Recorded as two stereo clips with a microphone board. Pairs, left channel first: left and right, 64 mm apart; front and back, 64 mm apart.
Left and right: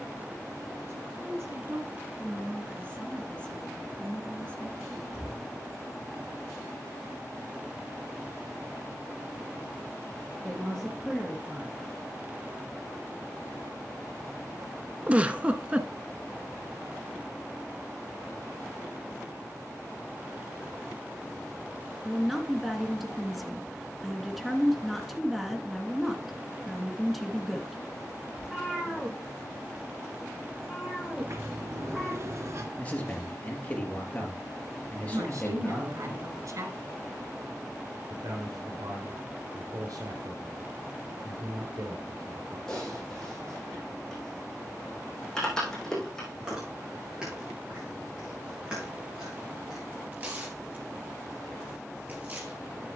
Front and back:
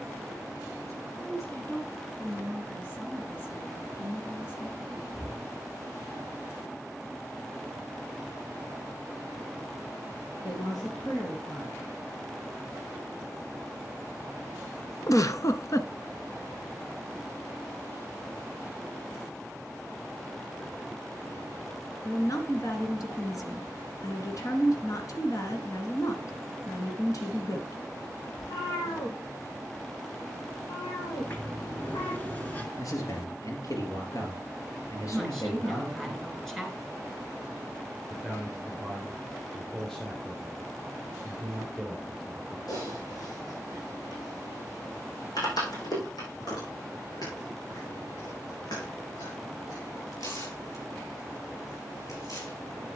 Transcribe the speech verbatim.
It was a prairie fire. I will not invite him to please you. I am determined not to invite it, and I will not. I am looking to be good. Missus Bennet and Kitty walked off, and as soon as they had a little chat, down to the barn and pull a sack over, and do not go up.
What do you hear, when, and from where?
0.9 s a woman speaking: 45° right, 6.5 m
2.2 s a woman speaking: 35° left, 1.6 m
5.1 s breathing: 25° right, 2.5 m
10.4 s a woman speaking: 10° left, 2.5 m
15.1 s a giggle: 25° right, 0.7 m
22.1 s a woman speaking: straight ahead, 2 m
28.4 s a cat meowing: 5° right, 2.5 m
31.1 s a sliding door: 60° right, 1.6 m
32.8 s a man speaking: 20° left, 3.5 m
35.1 s a woman speaking: 85° right, 3 m
38.1 s a man speaking: 80° right, 3 m
42.7 s typing on a keyboard: 10° left, 5.5 m
46.4 s chewing: 15° right, 6.5 m
50.1 s tearing paper: 30° right, 3.5 m